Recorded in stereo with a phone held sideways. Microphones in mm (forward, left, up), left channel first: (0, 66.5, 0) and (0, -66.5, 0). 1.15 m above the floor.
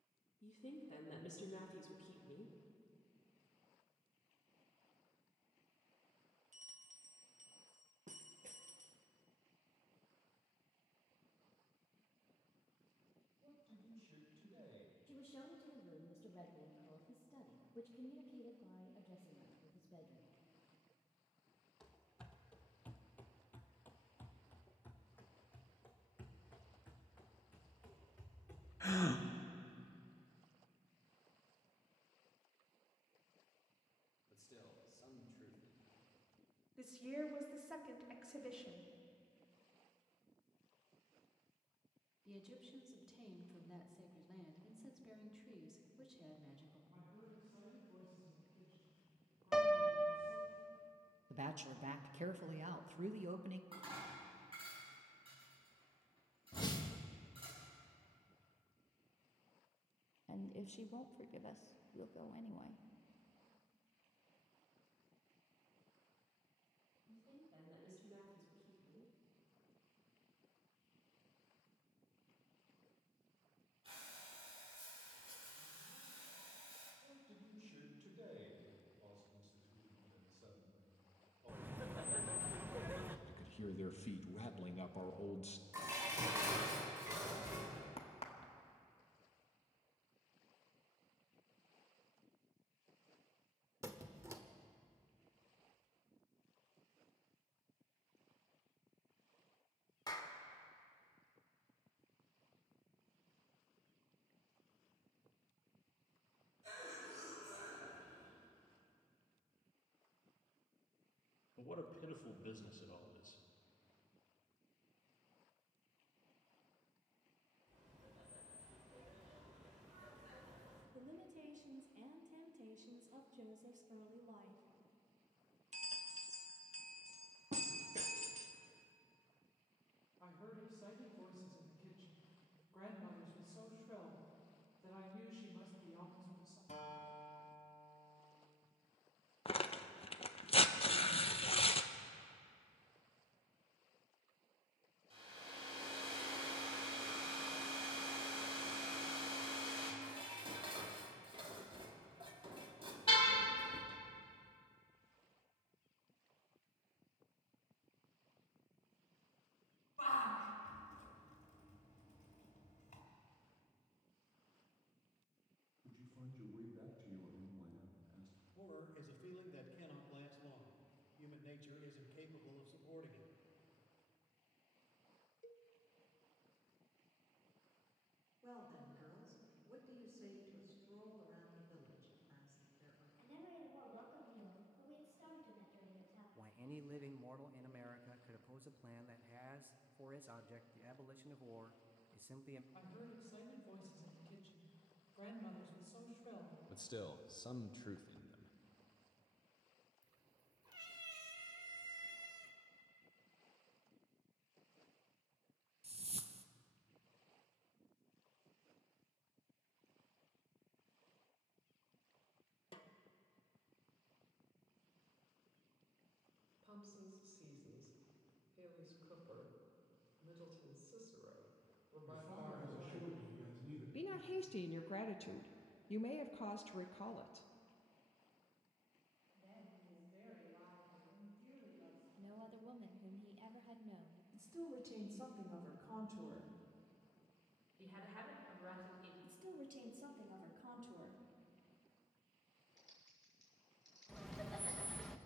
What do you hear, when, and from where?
0.4 s a woman speaking: 65° left (ahead or behind), 2 m
6.5 s a bell: 70° right (ahead or behind), 0.9 m
13.4 s a man speaking: 45° right (ahead or behind), 5 m
15.1 s a woman speaking: 20° left (ahead or behind), 1.5 m
21.8 s running footsteps: 5° left (ahead or behind), 1.4 m; by 28.7 s 10° left (ahead or behind), 4 m
28.8 s a gasp: 25° left (ahead or behind), 0.8 m
34.3 s a man speaking: 25° left (ahead or behind), 2.5 m
36.8 s a woman speaking: 5° right (ahead or behind), 2.5 m
42.2 s a woman speaking: 5° right (ahead or behind), 2.5 m
46.9 s a woman speaking: 40° right (ahead or behind), 5.5 m
49.5 s a piano: 5° right (ahead or behind), 1.0 m
51.3 s a woman speaking: 65° right (ahead or behind), 0.9 m
53.7 s dishes clattering: 45° right (ahead or behind), 5.5 m
56.5 s a whoosh: 30° left (ahead or behind), 0.7 m
60.3 s a woman speaking: 60° left (ahead or behind), 0.7 m
67.0 s a woman speaking: 45° right (ahead or behind), 5.5 m
73.8 s breathing: 45° right (ahead or behind), 4 m
77.0 s a man speaking: 60° right (ahead or behind), 4 m
81.5 s laughter: 15° right (ahead or behind), 0.9 m
83.3 s a man speaking: 55° left (ahead or behind), 1.0 m
85.7 s dishes clattering: 25° right (ahead or behind), 3 m
88.0 s a crack: 50° left (ahead or behind), 1.2 m
93.8 s a squeak: 20° right (ahead or behind), 0.9 m
100.1 s a clap: 30° left (ahead or behind), 1.4 m
106.6 s a cough: 60° right (ahead or behind), 7.5 m
111.6 s a man speaking: 80° left, 1.8 m
117.7 s laughter: 70° right (ahead or behind), 3.5 m
120.9 s a woman speaking: 70° right (ahead or behind), 1.6 m
125.7 s a bell: 65° right (ahead or behind), 1.0 m
130.2 s a woman speaking: centre (ahead or behind), 3 m
136.7 s a guitar: 65° left (ahead or behind), 2 m
139.4 s tearing paper: 45° left (ahead or behind), 0.5 m
145.1 s a hair dryer: 45° right (ahead or behind), 3.5 m
150.0 s dishes clattering: 40° right (ahead or behind), 1.4 m
153.1 s a car horn: 45° left (ahead or behind), 2.5 m
160.0 s a shout: 75° left (ahead or behind), 3.5 m
165.8 s a man speaking: 35° right (ahead or behind), 2 m
168.6 s a man speaking: 65° left (ahead or behind), 2 m
175.4 s a cowbell: 75° left (ahead or behind), 0.9 m
178.4 s a woman speaking: 20° right (ahead or behind), 4.5 m
183.2 s a woman speaking: 60° right (ahead or behind), 5 m
186.3 s a man speaking: 15° right (ahead or behind), 0.7 m
192.7 s a woman speaking: 50° left (ahead or behind), 3 m
196.7 s a man speaking: 35° left (ahead or behind), 0.7 m
200.0 s a cat meowing: 35° right (ahead or behind), 1.1 m
205.8 s a whoosh: 50° right (ahead or behind), 0.5 m
212.7 s a snare drum: 40° left (ahead or behind), 0.9 m
216.6 s a woman speaking: 50° right (ahead or behind), 3.5 m
222.1 s a man speaking: 80° right, 7 m
223.9 s a woman speaking: 50° left (ahead or behind), 0.6 m
229.3 s a woman speaking: 50° right (ahead or behind), 4 m
232.2 s a woman speaking: 45° right (ahead or behind), 1.0 m
234.3 s a woman speaking: 25° right (ahead or behind), 3 m
237.8 s a woman speaking: 10° right (ahead or behind), 5 m
239.2 s a woman speaking: 80° right, 1.9 m
242.8 s typing on a keyboard: centre (ahead or behind), 4.5 m
244.1 s laughter: 5° left (ahead or behind), 1.1 m